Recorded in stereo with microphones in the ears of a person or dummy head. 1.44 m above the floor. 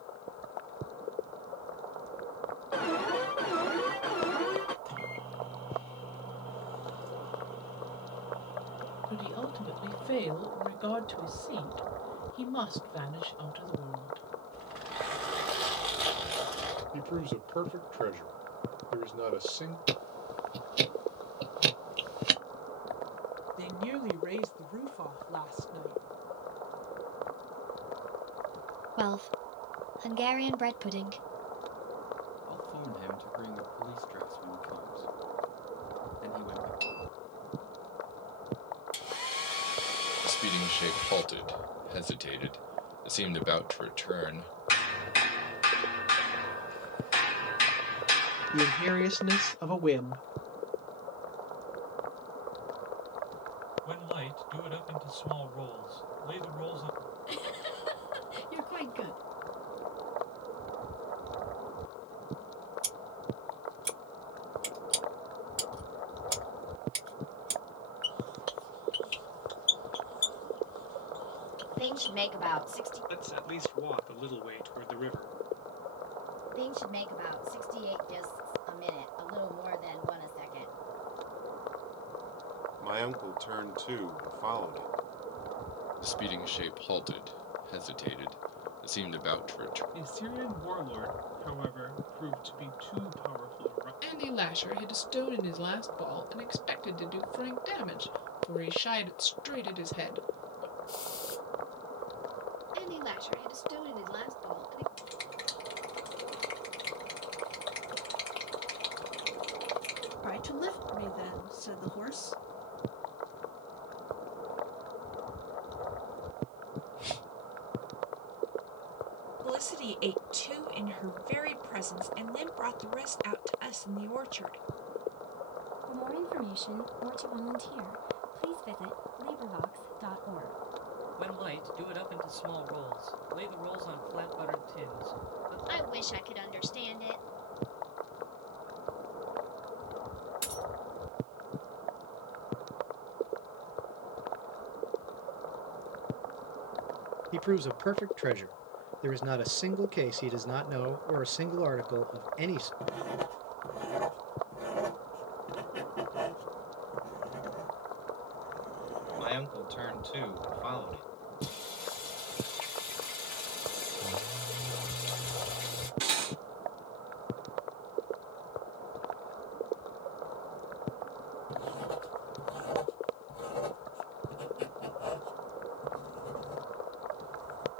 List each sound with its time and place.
2.7 s an alarm: 5° left (ahead or behind), 0.5 m
4.8 s a microwave: 10° left (ahead or behind), 1.6 m
9.1 s a woman speaking: 25° left (ahead or behind), 1.2 m
14.5 s a zipper: centre (ahead or behind), 1.4 m
16.9 s a man speaking: 40° right (ahead or behind), 1.0 m
19.9 s ticking: 55° right (ahead or behind), 0.5 m
23.6 s a woman speaking: 60° right (ahead or behind), 0.7 m
29.0 s a woman speaking: 55° right (ahead or behind), 0.6 m
32.5 s a man speaking: 85° left, 0.7 m
36.8 s a bell: 15° right (ahead or behind), 1.2 m
38.9 s a hair dryer: 40° left (ahead or behind), 1.6 m
40.2 s a man speaking: 45° left (ahead or behind), 0.8 m
44.7 s hammering: 45° left (ahead or behind), 1.3 m
48.5 s a woman speaking: 10° left (ahead or behind), 0.8 m
53.9 s a man speaking: 20° left (ahead or behind), 1.4 m
57.0 s a giggle: 40° left (ahead or behind), 1.6 m
62.8 s scissors: 20° right (ahead or behind), 1.4 m
68.0 s a squeak: 25° left (ahead or behind), 1.3 m
71.7 s a woman speaking: 5° left (ahead or behind), 1.4 m
73.1 s a man speaking: 65° left (ahead or behind), 1.0 m
76.5 s a woman speaking: 50° right (ahead or behind), 1.2 m
82.8 s a man speaking: 25° right (ahead or behind), 0.5 m
86.0 s a man speaking: 65° left (ahead or behind), 0.5 m
89.9 s a woman speaking: 35° left (ahead or behind), 1.3 m
94.0 s a woman speaking: 50° left (ahead or behind), 0.9 m
100.9 s a hiss: 20° left (ahead or behind), 0.7 m
102.7 s a woman speaking: 20° right (ahead or behind), 1.0 m
105.0 s a finger snap: 30° left (ahead or behind), 1.0 m
110.2 s a woman speaking: 60° left (ahead or behind), 0.9 m
117.0 s a whoosh: 35° left (ahead or behind), 1.4 m
119.4 s a woman speaking: 65° right (ahead or behind), 0.6 m
125.9 s a woman speaking: 60° right (ahead or behind), 0.7 m
131.2 s a man speaking: 55° right (ahead or behind), 0.8 m
135.7 s a woman speaking: 60° left (ahead or behind), 0.7 m
140.4 s a dropped coin: 20° right (ahead or behind), 1.5 m
147.3 s a man speaking: 55° right (ahead or behind), 0.5 m
152.8 s writing: 10° right (ahead or behind), 0.9 m
159.2 s a man speaking: 10° left (ahead or behind), 1.4 m
161.4 s singing: 50° left (ahead or behind), 0.9 m
166.0 s cutlery clinking: 30° right (ahead or behind), 0.6 m
171.5 s writing: 25° left (ahead or behind), 1.4 m